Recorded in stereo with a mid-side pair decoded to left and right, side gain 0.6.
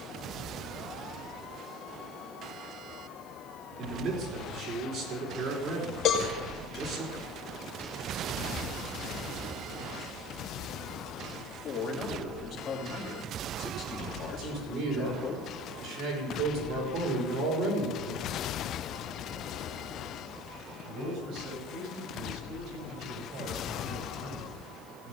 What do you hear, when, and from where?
3.8 s a man speaking: 50° right, 5 m
6.0 s a cowbell: 55° left, 2 m
11.6 s a man speaking: 40° left, 3 m
14.4 s a man speaking: 60° right, 6 m
20.9 s a man speaking: 60° right, 7.5 m